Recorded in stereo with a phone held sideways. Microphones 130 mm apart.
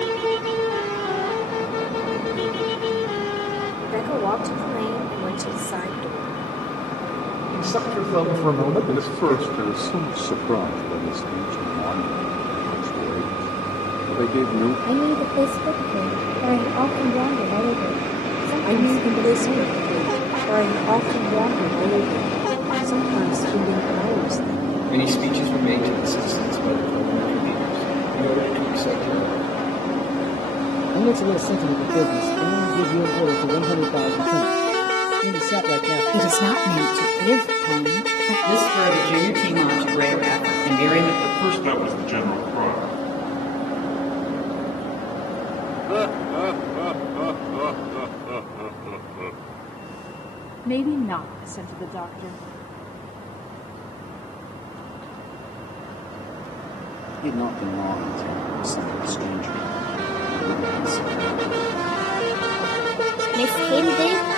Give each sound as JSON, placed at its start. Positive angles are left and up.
{"t": 3.8, "sound": "a woman speaking", "side_deg": -10, "distance_m": 3.0}
{"t": 7.5, "sound": "a man speaking", "side_deg": 5, "distance_m": 4.0}
{"t": 8.9, "sound": "a man speaking", "side_deg": 30, "distance_m": 0.9}
{"t": 14.9, "sound": "a woman speaking", "side_deg": -30, "distance_m": 1.3}
{"t": 18.6, "sound": "a woman speaking", "side_deg": -25, "distance_m": 1.3}
{"t": 24.9, "sound": "a man speaking", "side_deg": 80, "distance_m": 5.0}
{"t": 30.9, "sound": "a man speaking", "side_deg": 45, "distance_m": 0.5}
{"t": 36.1, "sound": "a woman speaking", "side_deg": 20, "distance_m": 0.7}
{"t": 38.5, "sound": "a woman speaking", "side_deg": 60, "distance_m": 7.0}
{"t": 41.2, "sound": "a man speaking", "side_deg": 70, "distance_m": 7.0}
{"t": 45.9, "sound": "laughter", "side_deg": -10, "distance_m": 1.4}
{"t": 50.6, "sound": "a woman speaking", "side_deg": 15, "distance_m": 0.6}
{"t": 57.2, "sound": "a man speaking", "side_deg": 70, "distance_m": 1.8}
{"t": 63.4, "sound": "a woman speaking", "side_deg": 5, "distance_m": 1.0}